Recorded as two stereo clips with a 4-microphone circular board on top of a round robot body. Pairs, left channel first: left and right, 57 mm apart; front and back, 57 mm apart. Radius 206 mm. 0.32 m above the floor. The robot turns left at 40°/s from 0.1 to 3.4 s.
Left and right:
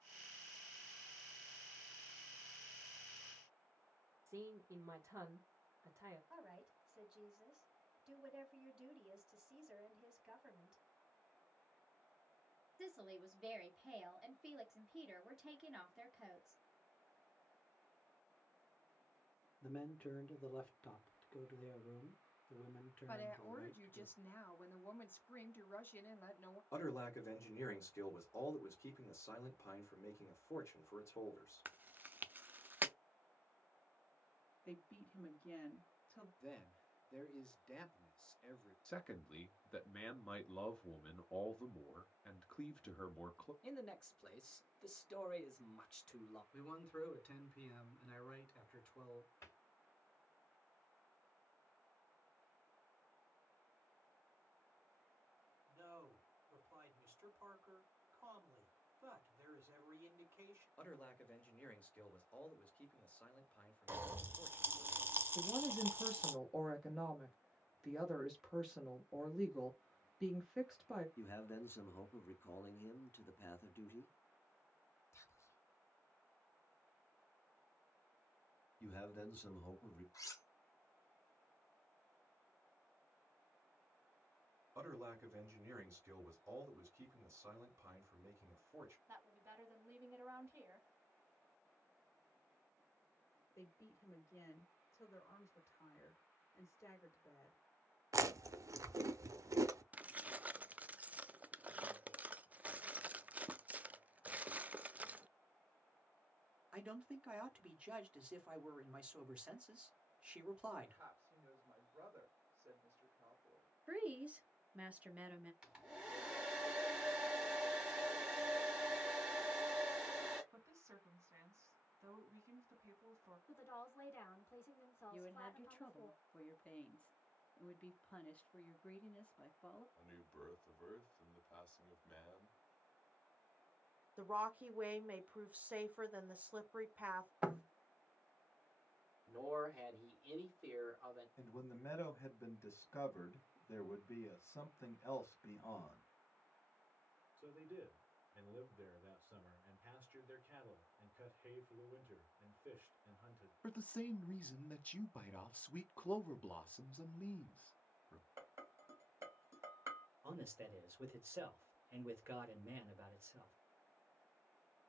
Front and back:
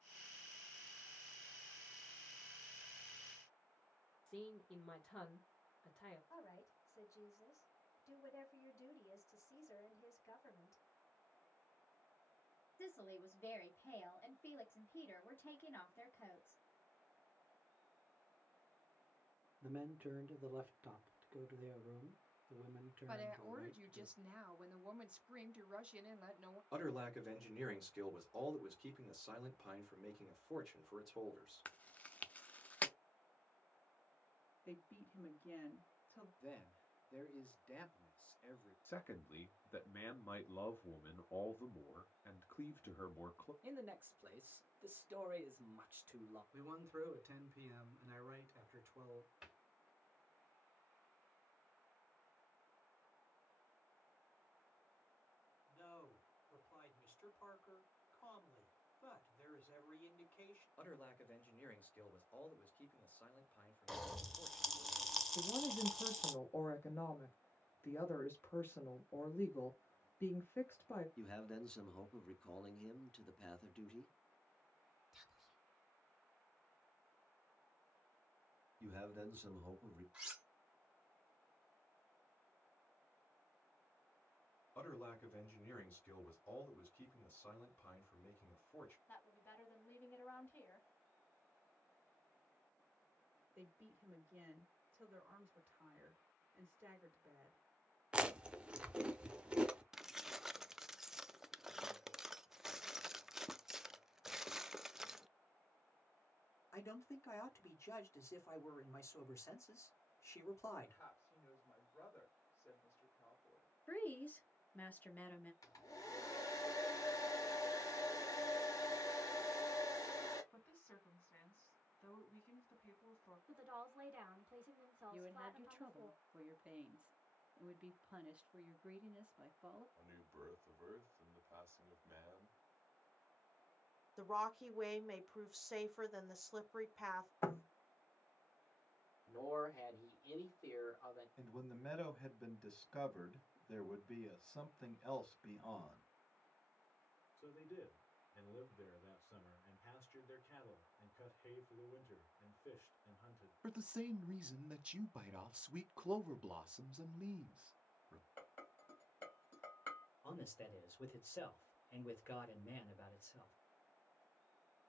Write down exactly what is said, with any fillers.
Seen in my ton attire. All right, said Jesus. Do whatever your duty is to Caesar and his government. Cicely was very pale, and Felix and Peter were taking off their coats. The men turned to the left top to go to their room. The women turned to the right. But I ordered you just now when the woman screamed to rush in and let no one... Utter lack of engineering skill was all that was keeping the Silent Pine from making a fortune for its holders. They beat him again, till... Then there is dampness every... Secondly, that man might love woman all the more, and cleave to her more closely. In the next place, the story is much too long. We won through at ten p.m., and I write after twelve... No, replied Mister Parker calmly, but there is every indication... Utter lack of engineering skill was all that was keeping the Silent Pine from making a fortune. The one is impersonal or economic, the other is personal or legal, being fixed by... You have then some hope of recalling him to the path of duty? W. You have then some hope of... Re- Utter lack of engineering skill was all that was keeping the Silent Pine from making a fortune. That will be better than leaving it around here. They beat him again, till their arms were tired, and staggered to bed. I don't think I ought to be judged as if I were in my sober senses, she replied. Perhaps he knows my brother, said Mister Cowboy. Freeze, Master Meadowman. But this circumstance, though it weakened the papal authority... The dolls lay down, placing themselves flat upon the floor. You would have your trouble for your pains, and would be punished for your greediness by fall... A new birth of earth and the passing of man. The rocky way may prove safer than the slippery path. Nor had he any fear of it. And when the meadow had been discovered, there would be a something else beyond. So they did, and lived there that summer, and pastured their cattle, and cut hay for the winter, and fished and hunted. For the same reason that you bite off sweet clover blossoms and leaves. Honest, that is, with itself, and with God and man about itself.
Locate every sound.
4.3 s a woman speaking: 70° right, 1.8 m
6.3 s a woman speaking: 15° right, 2 m
12.8 s a woman speaking: 10° right, 1.5 m
19.6 s a man speaking: 145° left, 1.0 m
23.1 s a woman speaking: 120° left, 1.1 m
26.7 s a man speaking: 90° left, 1.4 m
31.6 s chewing: 50° right, 0.7 m
34.6 s a woman speaking: 35° left, 1.8 m
36.4 s a man speaking: 35° left, 1.1 m
38.9 s a man speaking: 25° left, 0.9 m
43.6 s a man speaking: 155° left, 1.6 m
46.5 s a man speaking: 155° left, 2.0 m
49.4 s a cupboard door: 105° left, 2 m
55.7 s a man speaking: 55° right, 2.5 m
60.8 s a man speaking: 40° left, 1.4 m
63.9 s a pop: 85° right, 1.0 m
65.3 s a woman speaking: 5° right, 1.1 m
71.2 s a man speaking: 70° left, 1.1 m
75.1 s whispering: 100° left, 1.6 m
78.8 s a man speaking: 140° left, 2.0 m
80.1 s cutlery clinking: 110° left, 1.5 m
84.8 s a man speaking: 55° right, 2.5 m
89.1 s a woman speaking: 50° right, 2 m
93.5 s a woman speaking: 120° left, 1.7 m
98.1 s chewing: 110° right, 0.5 m
99.9 s keys jangling: 105° right, 0.5 m
106.7 s a man speaking: 20° right, 1.5 m
110.8 s a woman speaking: 40° right, 1.7 m
113.9 s a woman speaking: 40° right, 1.0 m
115.6 s a hair dryer: 15° right, 1.4 m
120.5 s a woman speaking: 55° right, 1.9 m
123.5 s a woman speaking: 125° left, 1.8 m
125.1 s a woman speaking: 130° left, 1.0 m
130.0 s a man speaking: 150° left, 1.6 m
134.2 s a woman speaking: 100° right, 1.0 m
137.4 s knocking: 25° right, 0.8 m
139.3 s a man speaking: 30° right, 2.0 m
141.4 s a man speaking: 75° left, 1.6 m
147.4 s a man speaking: 30° right, 2 m
153.6 s a man speaking: 130° left, 0.9 m
158.4 s dishes clattering: 50° right, 1.8 m
160.2 s a man speaking: 45° right, 1.6 m